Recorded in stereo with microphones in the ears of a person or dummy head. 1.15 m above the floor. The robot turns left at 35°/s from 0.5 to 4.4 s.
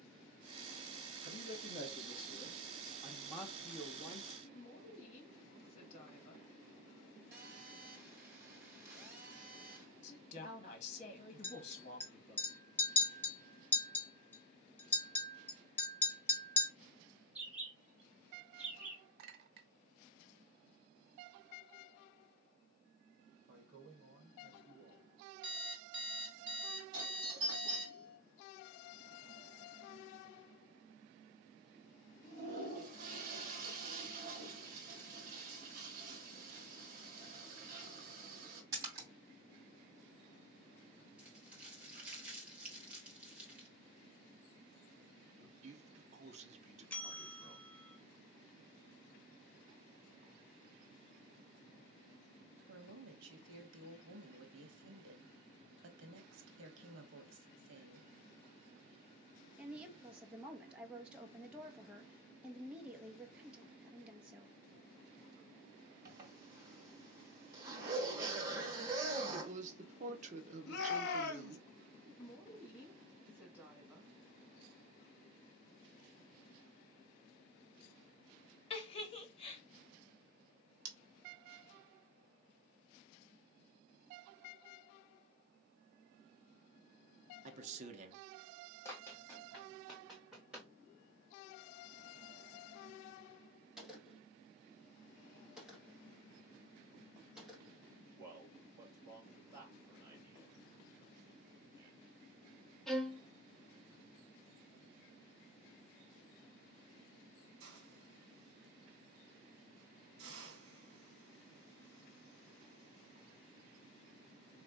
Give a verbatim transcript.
Have you recognized me, Miss Lewis? I must be your wife. Good morning, said Diva. Sit down, I say, or you will swamp me both. By going on as you are. If the courses be departed from, for a moment she feared the old woman would be offended, but the next there came a voice saying, in the impulse of the moment I rose to open the door for her, and immediately repented having done so. It was the portrait of a gentleman. Good morning, said Diva. I pursued him. Well, what's wrong with that for an idea?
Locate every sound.
1.2 s a man speaking: 95° left, 1.7 m; by 2.9 s 35° left, 1.7 m
3.0 s a man speaking: centre (ahead or behind), 0.6 m; by 4.3 s 20° left (ahead or behind), 0.6 m
4.4 s a woman speaking: 45° left (ahead or behind), 1.8 m
7.3 s a phone buzzing: 10° right (ahead or behind), 2.5 m
10.0 s a woman speaking: 45° left (ahead or behind), 1.7 m
11.4 s a clink: 10° left (ahead or behind), 1.5 m
17.4 s a bird: 5° right (ahead or behind), 2.5 m
19.2 s a clink: 60° right (ahead or behind), 0.9 m
23.5 s a man speaking: 75° right (ahead or behind), 1.3 m
25.4 s an alarm clock: 15° right (ahead or behind), 3 m
26.9 s a doorbell: 25° right (ahead or behind), 2.5 m
32.2 s a toilet flushing: 50° right (ahead or behind), 1.8 m
38.7 s a splash: 20° right (ahead or behind), 3 m
41.2 s crumpling: 5° right (ahead or behind), 2 m
45.4 s a man speaking: 35° right (ahead or behind), 1.1 m
46.9 s a bell: 5° left (ahead or behind), 0.6 m
52.7 s a woman speaking: 80° right, 1.4 m
59.6 s a woman speaking: 5° right (ahead or behind), 1.0 m
66.0 s a zipper: 20° right (ahead or behind), 2 m
69.3 s a woman speaking: 35° right (ahead or behind), 0.7 m
70.7 s a shout: 65° left (ahead or behind), 1.1 m
72.1 s a woman speaking: 10° right (ahead or behind), 0.8 m
78.7 s a giggle: 25° left (ahead or behind), 0.7 m
80.8 s scissors: 60° right (ahead or behind), 1.4 m
87.4 s a man speaking: 40° right (ahead or behind), 1.0 m
88.8 s running footsteps: 15° left (ahead or behind), 2 m; by 90.7 s 5° right (ahead or behind), 3 m
93.8 s a gunshot: centre (ahead or behind), 2 m
98.2 s a man speaking: 20° right (ahead or behind), 2.5 m
102.9 s a violin: 5° left (ahead or behind), 1.0 m
107.6 s a hiss: 90° right, 1.3 m